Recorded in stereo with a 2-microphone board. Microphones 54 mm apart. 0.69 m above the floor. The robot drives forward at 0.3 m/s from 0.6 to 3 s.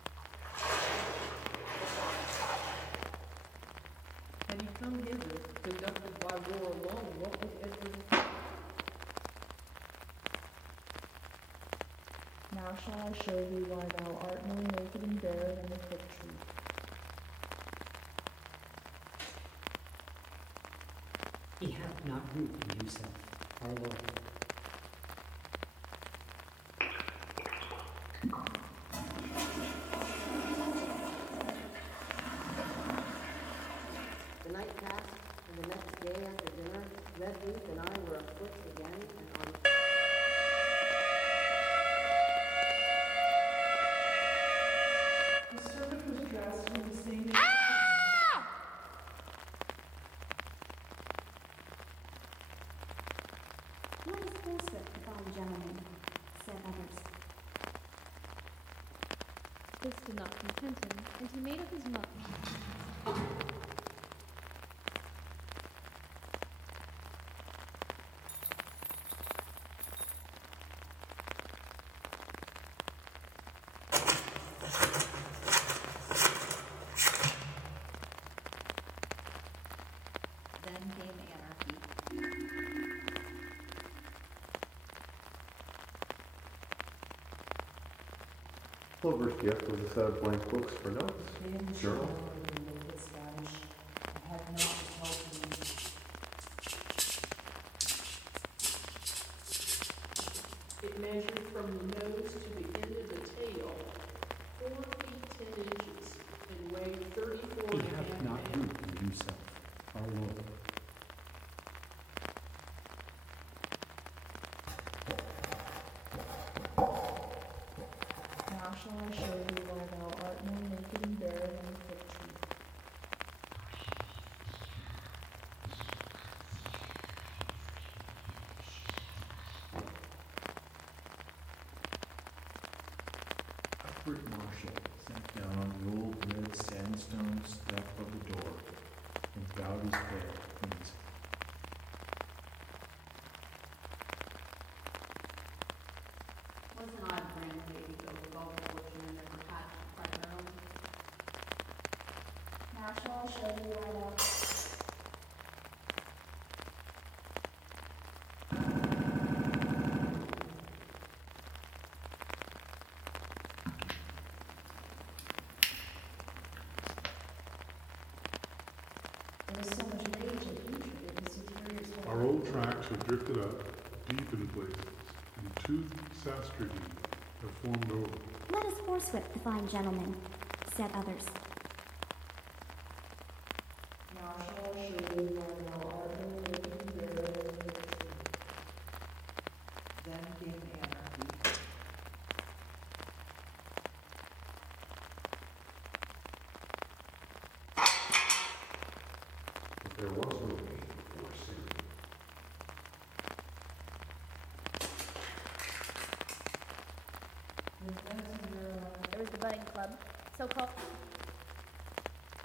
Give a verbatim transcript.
Had he come hither, conducted by war alone, what would Edward have? Now shall I show thee why thou art more naked and bare than the fig tree. He hath not root in himself, our Lord. The night passed, and the next day after dinner, Redleaf and I were afoot again and on. The servant was dressed in the same. Ah! What is Fawcett, the fine gentleman? Said others. This did not content him, and he made up his mind. Clover's gift was a set of blank books for notes, journal. It measured from the nose to the end of the tail, four feet ten inches, and weighed thirty-four and a half pounds. He hath not root in himself, our Lord. Shall I show thee why thou art more naked and bare than the fig tree? Cuthbert Marshall sat down on the old red sandstone step of the door and bowed his head in his Wasn't I a grand baby over all fortune and never hatched primarily? Now shall I show you right up. There was so much rage and hatred in the superior's heart. Our old tracks were drifted up, deep in places, and toothed sastrugi have formed over. Let us horsewhip the fine gentleman, said others. Now shall I show you why thou art more naked and bare than the fig tree. Then came anarchy. But there was no need for sin. There was the bunting club, so-called.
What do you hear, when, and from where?
0.2 s a splash: 45° left (ahead or behind), 3 m; by 3.1 s 55° left (ahead or behind), 2.5 m
4.5 s a woman speaking: 25° left (ahead or behind), 1.2 m
8.1 s a clap: 45° right (ahead or behind), 0.7 m
12.5 s a woman speaking: 15° left (ahead or behind), 0.8 m
19.2 s a gunshot: 40° left (ahead or behind), 2 m
21.6 s a man speaking: 10° left (ahead or behind), 2 m
26.8 s a gasp: 50° left (ahead or behind), 2 m
28.9 s a toilet flushing: 35° left (ahead or behind), 4.5 m
34.4 s a man speaking: 60° left (ahead or behind), 1.7 m
39.6 s an alarm: 20° right (ahead or behind), 0.5 m
45.5 s a woman speaking: 35° right (ahead or behind), 5.5 m
47.3 s a scream: 25° left (ahead or behind), 0.5 m
54.0 s a woman speaking: 40° right (ahead or behind), 1.1 m
59.8 s a woman speaking: 5° right (ahead or behind), 0.6 m
62.1 s a drawer: 5° left (ahead or behind), 5 m
68.3 s keys jangling: 15° right (ahead or behind), 0.8 m
73.9 s scissors: 55° right (ahead or behind), 0.8 m
80.6 s a woman speaking: 25° right (ahead or behind), 1.3 m
82.1 s a ringtone: 25° left (ahead or behind), 2.5 m
89.0 s a man speaking: 35° left (ahead or behind), 0.9 m
91.2 s a woman speaking: 50° right (ahead or behind), 3 m
94.6 s writing: centre (ahead or behind), 1.8 m
100.8 s a woman speaking: 55° right (ahead or behind), 3.5 m
107.7 s a man speaking: 40° left (ahead or behind), 1.3 m
114.7 s writing: 40° right (ahead or behind), 3.5 m
118.5 s a woman speaking: 5° left (ahead or behind), 1.0 m
123.5 s whispering: 5° left (ahead or behind), 3.5 m
129.7 s knocking: 10° left (ahead or behind), 0.8 m
133.8 s a man speaking: 25° right (ahead or behind), 1.3 m
139.9 s a clap: 30° left (ahead or behind), 1.7 m
146.7 s a woman speaking: 70° right (ahead or behind), 4.5 m
152.7 s a woman speaking: 65° right (ahead or behind), 4.5 m
154.2 s breaking glass: 25° right (ahead or behind), 6 m
158.5 s a gunshot: 80° right, 4.5 m
163.7 s a crack: 30° right (ahead or behind), 0.9 m
169.5 s a woman speaking: 65° right (ahead or behind), 3.5 m
172.1 s a man speaking: 10° right (ahead or behind), 1.1 m
178.5 s a woman speaking: 30° left (ahead or behind), 0.7 m
184.1 s a woman speaking: 80° right, 5 m
190.0 s a woman speaking: 55° left (ahead or behind), 1.5 m
191.4 s a gunshot: 55° left (ahead or behind), 0.6 m
197.8 s a rattle: 20° left (ahead or behind), 0.8 m
199.8 s a man speaking: 35° left (ahead or behind), 2.5 m
204.8 s crushing: 20° right (ahead or behind), 2.5 m
207.8 s a woman speaking: 20° right (ahead or behind), 5 m
209.1 s a woman speaking: 40° right (ahead or behind), 0.7 m
210.8 s a snare drum: 35° left (ahead or behind), 4.5 m